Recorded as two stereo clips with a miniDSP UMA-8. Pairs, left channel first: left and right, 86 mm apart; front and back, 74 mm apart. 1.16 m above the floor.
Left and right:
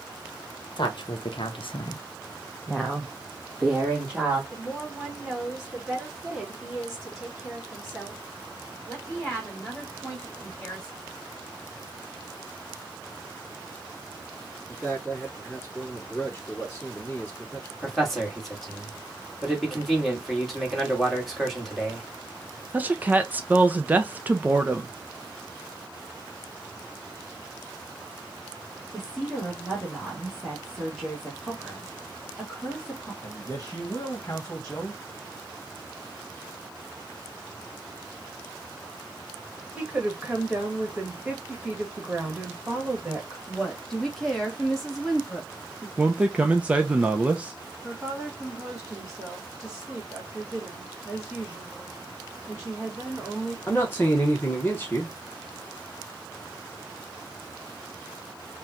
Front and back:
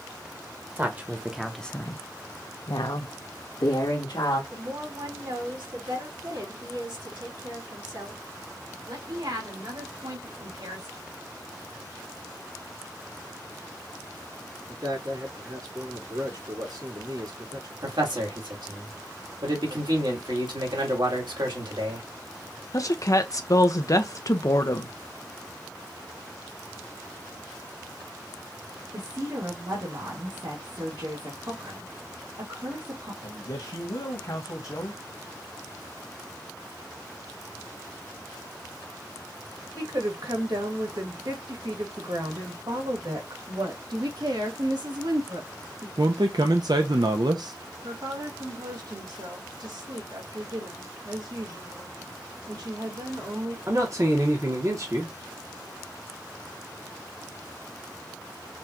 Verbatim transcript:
touch with the countersign. Now, the erring child. The more one knows, the better fitted he is to take care of himself. Let me add another point of comparison. In fact, I had perhaps grown a grudge for what seemed to me as perfection. Professor, he said to me, would it be convenient for you to make an underwater excursion today? Such a cat spells death to boredom. The cedar of Lebanon, said Sir Joseph Hooker, occurs a couple. Yes, you will, Counsel Jill. He could have come down within fifty feet of the ground and followed that. What do we care for Missus Winthrop? Won't they come inside the Nautilus? Her father composed himself to sleep after dinner, as usual, and she had then only... I'm not saying anything against you.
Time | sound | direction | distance
0.8 | a woman speaking | 120° left | 1.0 m
4.5 | a woman speaking | 175° right | 3 m
8.8 | a woman speaking | 165° left | 3 m
14.7 | a man speaking | 155° left | 3 m
17.8 | a man speaking | straight behind | 2.0 m
22.7 | a woman speaking | 25° right | 0.6 m
28.9 | a woman speaking | straight behind | 1.7 m
33.2 | a man speaking | 25° left | 1.4 m
39.8 | a woman speaking | 165° right | 1.8 m
43.5 | a woman speaking | 175° left | 1.6 m
46.0 | a man speaking | 165° right | 0.6 m
47.8 | a woman speaking | 170° right | 1.7 m
53.7 | a man speaking | 150° left | 1.1 m